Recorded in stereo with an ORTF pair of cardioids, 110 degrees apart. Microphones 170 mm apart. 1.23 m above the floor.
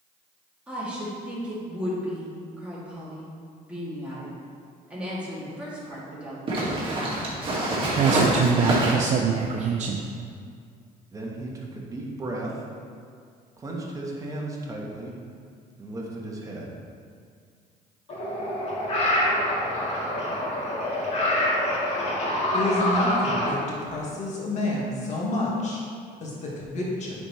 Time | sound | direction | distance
0.7 | a woman speaking | 10° right | 2.5 m
6.5 | a zipper | 35° right | 2.0 m
8.0 | a man speaking | 50° right | 0.5 m
11.1 | a man speaking | 20° right | 1.3 m
18.1 | a bird | 40° left | 2.0 m
22.5 | a woman speaking | 50° left | 1.8 m